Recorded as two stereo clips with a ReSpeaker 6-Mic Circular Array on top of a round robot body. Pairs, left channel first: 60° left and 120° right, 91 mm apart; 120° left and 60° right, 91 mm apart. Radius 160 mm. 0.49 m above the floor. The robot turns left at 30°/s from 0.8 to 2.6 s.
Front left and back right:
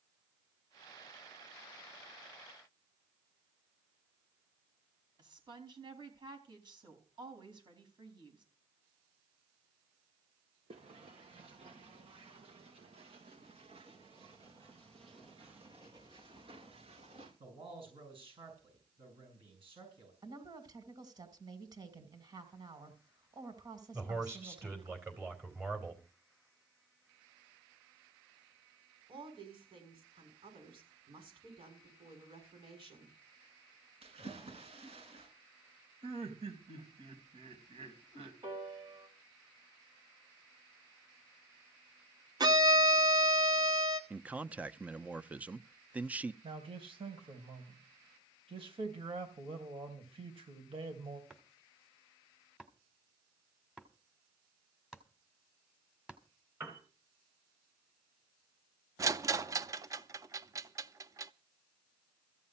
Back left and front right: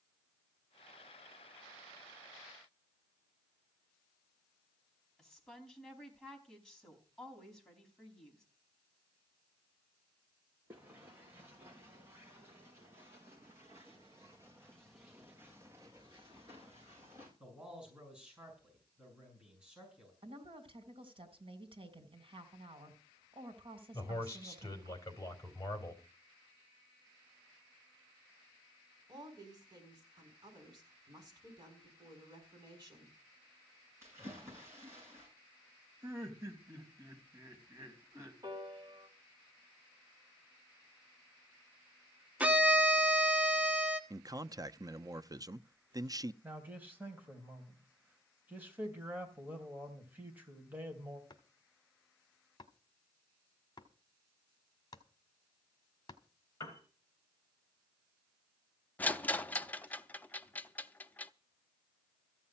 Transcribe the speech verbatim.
A sponge in every package, so always ready for use. The walls rose sharply, the room being circular. A number of technical steps may be taken in half an hour, or a process. The horse stood like a block of marble. All these things and others must be done before the Reformation. In contact metamorphism, thin sheet. Now just think for a moment. Just figure out a little on the future of dead more.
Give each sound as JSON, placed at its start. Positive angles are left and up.
{"t": 5.2, "sound": "a woman speaking", "azimuth_deg": -155, "distance_m": 4.5}
{"t": 10.7, "sound": "footsteps", "azimuth_deg": -130, "distance_m": 2.5}
{"t": 17.4, "sound": "a man speaking", "azimuth_deg": -140, "distance_m": 6.5}
{"t": 20.2, "sound": "a woman speaking", "azimuth_deg": -80, "distance_m": 3.0}
{"t": 23.9, "sound": "a man speaking", "azimuth_deg": 175, "distance_m": 4.0}
{"t": 29.1, "sound": "a woman speaking", "azimuth_deg": -105, "distance_m": 7.0}
{"t": 34.0, "sound": "a splash", "azimuth_deg": -120, "distance_m": 7.5}
{"t": 36.0, "sound": "laughter", "azimuth_deg": -115, "distance_m": 4.0}
{"t": 38.4, "sound": "a piano", "azimuth_deg": -95, "distance_m": 2.5}
{"t": 42.4, "sound": "a violin", "azimuth_deg": -130, "distance_m": 1.7}
{"t": 44.1, "sound": "a man speaking", "azimuth_deg": -55, "distance_m": 0.7}
{"t": 46.4, "sound": "a man speaking", "azimuth_deg": -130, "distance_m": 4.0}
{"t": 51.3, "sound": "chopping", "azimuth_deg": 160, "distance_m": 2.0}
{"t": 56.6, "sound": "a piano", "azimuth_deg": 175, "distance_m": 3.5}
{"t": 59.0, "sound": "a rattle", "azimuth_deg": -170, "distance_m": 0.9}